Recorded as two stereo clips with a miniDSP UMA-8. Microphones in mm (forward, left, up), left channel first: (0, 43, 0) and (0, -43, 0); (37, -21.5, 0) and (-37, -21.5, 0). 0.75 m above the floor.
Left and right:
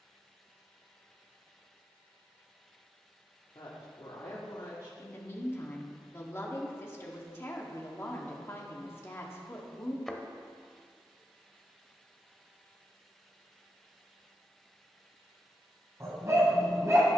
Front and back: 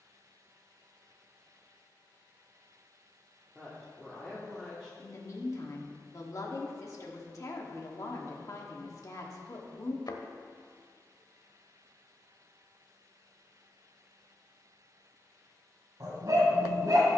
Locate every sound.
3.5 s a woman speaking: 90° left, 2.0 m
5.0 s a woman speaking: 35° left, 1.5 m
10.1 s a thud: 5° left, 0.9 m
16.0 s a dog barking: 145° right, 2 m